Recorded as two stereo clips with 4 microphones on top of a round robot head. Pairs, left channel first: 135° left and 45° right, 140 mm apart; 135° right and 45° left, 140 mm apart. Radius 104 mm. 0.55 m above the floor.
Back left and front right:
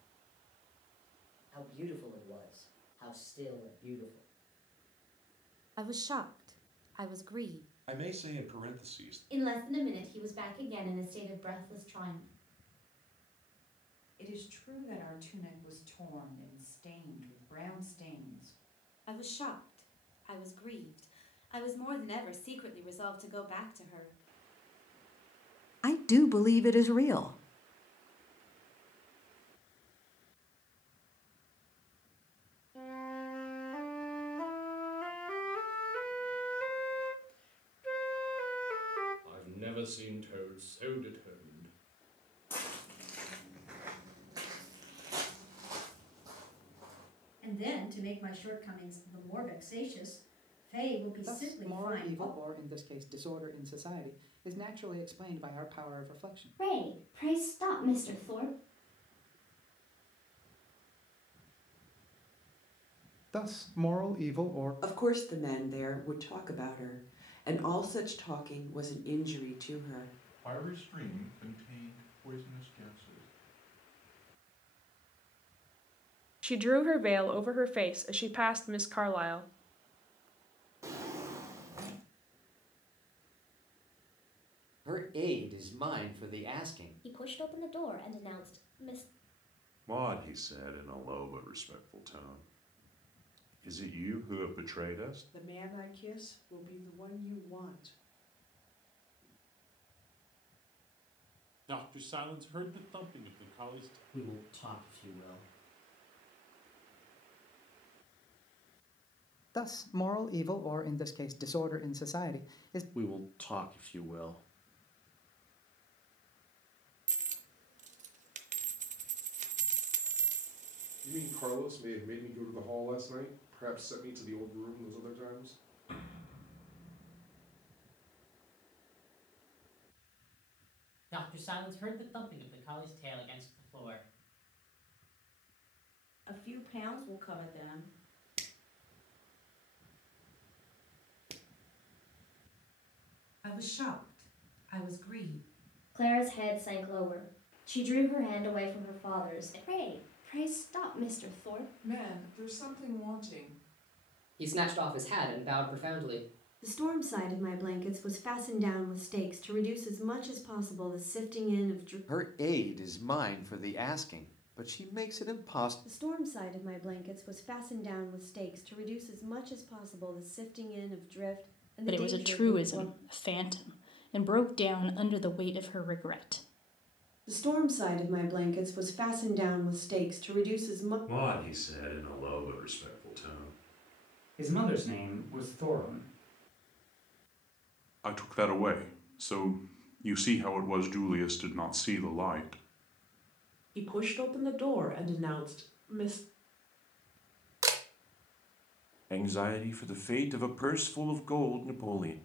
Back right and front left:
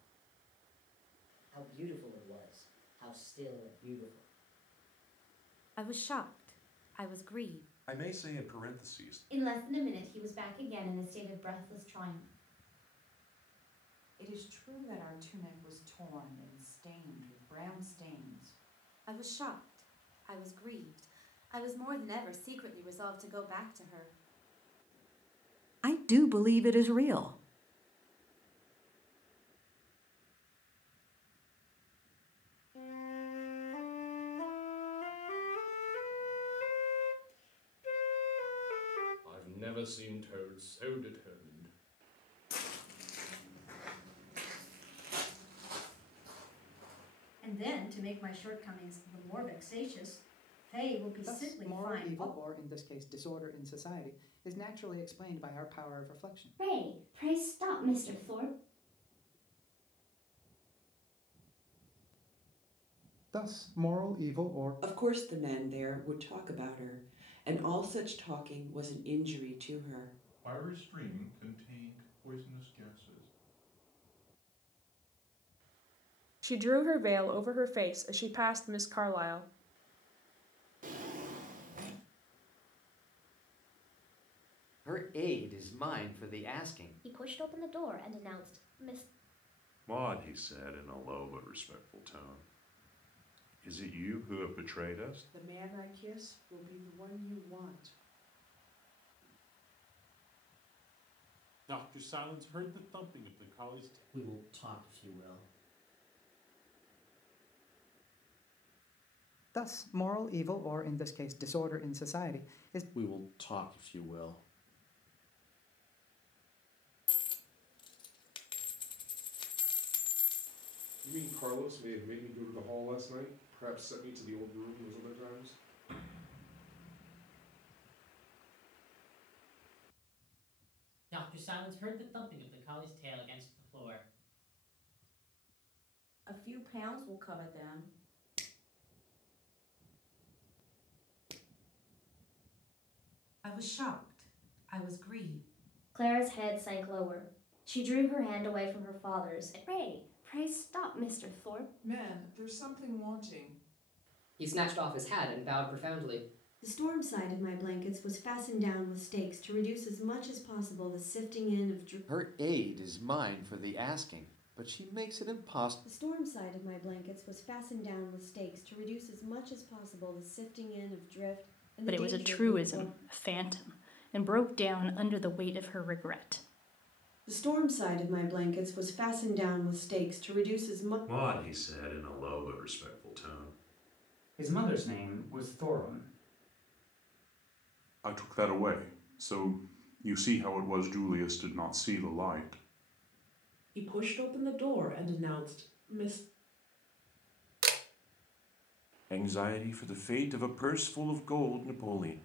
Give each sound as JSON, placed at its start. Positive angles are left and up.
{"t": 1.5, "sound": "a man speaking", "azimuth_deg": 35, "distance_m": 2.5}
{"t": 5.8, "sound": "a woman speaking", "azimuth_deg": -70, "distance_m": 0.7}
{"t": 7.9, "sound": "a man speaking", "azimuth_deg": -70, "distance_m": 1.3}
{"t": 9.3, "sound": "a woman speaking", "azimuth_deg": 5, "distance_m": 3.0}
{"t": 14.2, "sound": "a woman speaking", "azimuth_deg": 105, "distance_m": 3.0}
{"t": 19.1, "sound": "a woman speaking", "azimuth_deg": 105, "distance_m": 1.4}
{"t": 25.8, "sound": "a woman speaking", "azimuth_deg": 95, "distance_m": 0.6}
{"t": 32.8, "sound": "a flute", "azimuth_deg": -140, "distance_m": 0.9}
{"t": 39.2, "sound": "a man speaking", "azimuth_deg": -15, "distance_m": 1.9}
{"t": 42.5, "sound": "footsteps", "azimuth_deg": -150, "distance_m": 1.0}
{"t": 47.4, "sound": "a woman speaking", "azimuth_deg": 135, "distance_m": 3.5}
{"t": 51.3, "sound": "a man speaking", "azimuth_deg": -85, "distance_m": 1.0}
{"t": 56.6, "sound": "a woman speaking", "azimuth_deg": 80, "distance_m": 2.0}
{"t": 63.3, "sound": "a man speaking", "azimuth_deg": 45, "distance_m": 0.8}
{"t": 64.8, "sound": "a woman speaking", "azimuth_deg": 75, "distance_m": 1.4}
{"t": 70.4, "sound": "a man speaking", "azimuth_deg": 65, "distance_m": 3.5}
{"t": 76.4, "sound": "a woman speaking", "azimuth_deg": 30, "distance_m": 0.7}
{"t": 80.8, "sound": "a drawer", "azimuth_deg": 25, "distance_m": 1.0}
{"t": 84.8, "sound": "a man speaking", "azimuth_deg": -60, "distance_m": 1.2}
{"t": 87.0, "sound": "a woman speaking", "azimuth_deg": 120, "distance_m": 1.5}
{"t": 89.9, "sound": "a man speaking", "azimuth_deg": -25, "distance_m": 0.9}
{"t": 95.3, "sound": "a woman speaking", "azimuth_deg": 95, "distance_m": 1.8}
{"t": 101.7, "sound": "a man speaking", "azimuth_deg": -5, "distance_m": 1.2}
{"t": 104.1, "sound": "a man speaking", "azimuth_deg": 90, "distance_m": 3.5}
{"t": 109.5, "sound": "a man speaking", "azimuth_deg": 170, "distance_m": 0.7}
{"t": 113.0, "sound": "a man speaking", "azimuth_deg": -150, "distance_m": 0.7}
{"t": 117.1, "sound": "a dropped coin", "azimuth_deg": -80, "distance_m": 0.7}
{"t": 121.0, "sound": "a man speaking", "azimuth_deg": 25, "distance_m": 1.7}
{"t": 125.9, "sound": "an explosion", "azimuth_deg": 90, "distance_m": 2.0}
{"t": 131.1, "sound": "a man speaking", "azimuth_deg": 65, "distance_m": 3.0}
{"t": 136.3, "sound": "a woman speaking", "azimuth_deg": 105, "distance_m": 2.5}
{"t": 138.4, "sound": "a finger snap", "azimuth_deg": -5, "distance_m": 0.8}
{"t": 143.4, "sound": "a woman speaking", "azimuth_deg": 130, "distance_m": 4.0}
{"t": 145.9, "sound": "a woman speaking", "azimuth_deg": 135, "distance_m": 1.5}
{"t": 149.7, "sound": "a woman speaking", "azimuth_deg": 145, "distance_m": 1.5}
{"t": 151.8, "sound": "a woman speaking", "azimuth_deg": 80, "distance_m": 3.0}
{"t": 154.4, "sound": "a man speaking", "azimuth_deg": 0, "distance_m": 2.0}
{"t": 156.6, "sound": "a woman speaking", "azimuth_deg": -130, "distance_m": 1.9}
{"t": 162.1, "sound": "a man speaking", "azimuth_deg": 85, "distance_m": 0.8}
{"t": 165.8, "sound": "a woman speaking", "azimuth_deg": -130, "distance_m": 1.0}
{"t": 171.9, "sound": "a woman speaking", "azimuth_deg": 150, "distance_m": 0.7}
{"t": 177.3, "sound": "a woman speaking", "azimuth_deg": 5, "distance_m": 2.0}
{"t": 181.1, "sound": "a man speaking", "azimuth_deg": 130, "distance_m": 3.5}
{"t": 184.4, "sound": "a man speaking", "azimuth_deg": -15, "distance_m": 2.5}
{"t": 188.0, "sound": "a man speaking", "azimuth_deg": 55, "distance_m": 1.0}
{"t": 193.8, "sound": "a woman speaking", "azimuth_deg": 40, "distance_m": 2.5}
{"t": 197.6, "sound": "a camera shutter", "azimuth_deg": 25, "distance_m": 0.5}
{"t": 199.1, "sound": "a man speaking", "azimuth_deg": 180, "distance_m": 0.9}